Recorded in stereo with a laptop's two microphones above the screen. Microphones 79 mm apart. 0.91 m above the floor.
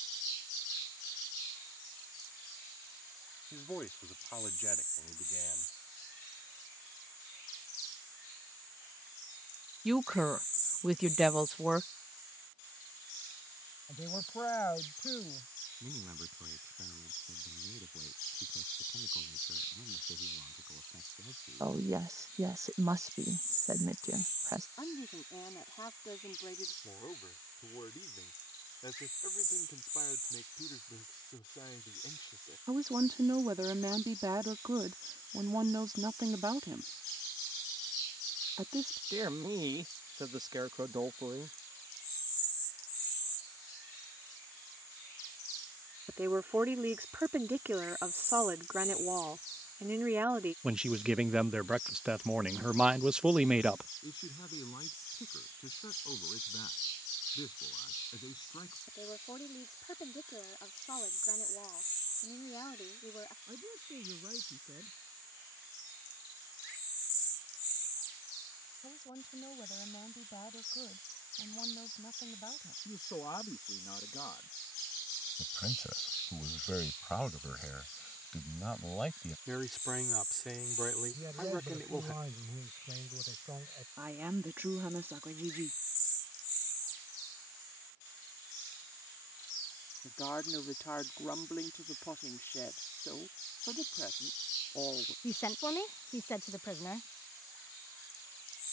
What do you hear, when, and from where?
3.5 s a man speaking: 30° left (ahead or behind)
9.8 s a woman speaking: centre (ahead or behind)
13.9 s a woman speaking: 35° left (ahead or behind)
15.8 s a man speaking: 35° right (ahead or behind)
21.6 s a woman speaking: 40° right (ahead or behind)
24.8 s a woman speaking: 55° left (ahead or behind)
26.8 s a man speaking: 80° left
32.7 s a woman speaking: 55° right (ahead or behind)
39.1 s a man speaking: 55° right (ahead or behind)
46.1 s a woman speaking: 30° right (ahead or behind)
50.6 s a man speaking: 10° right (ahead or behind)
54.0 s a man speaking: 75° left (ahead or behind)
58.9 s a woman speaking: 65° left (ahead or behind)
63.5 s a man speaking: 60° right (ahead or behind)
68.8 s a woman speaking: 70° left (ahead or behind)
72.8 s a man speaking: 60° left (ahead or behind)
75.4 s a man speaking: 5° left (ahead or behind)
79.5 s a man speaking: centre (ahead or behind)
81.1 s a man speaking: 45° right (ahead or behind)
84.0 s a woman speaking: 25° right (ahead or behind)
90.0 s a woman speaking: 30° left (ahead or behind)
95.2 s a woman speaking: 35° left (ahead or behind)